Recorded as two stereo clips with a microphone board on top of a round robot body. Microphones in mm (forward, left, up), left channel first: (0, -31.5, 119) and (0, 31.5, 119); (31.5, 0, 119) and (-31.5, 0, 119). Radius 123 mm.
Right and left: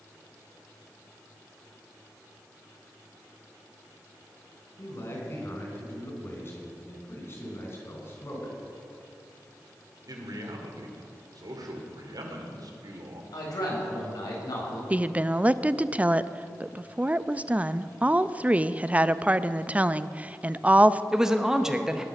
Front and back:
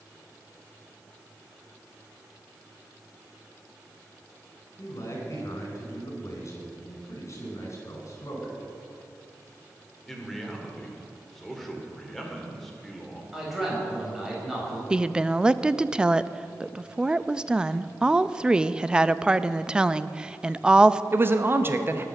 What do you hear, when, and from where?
4.8 s a man speaking: 45° right, 4 m
10.1 s a man speaking: 85° left, 2.5 m
13.3 s a man speaking: 95° right, 4.5 m
14.9 s a woman speaking: 125° left, 0.5 m
21.1 s a man speaking: 165° left, 1.2 m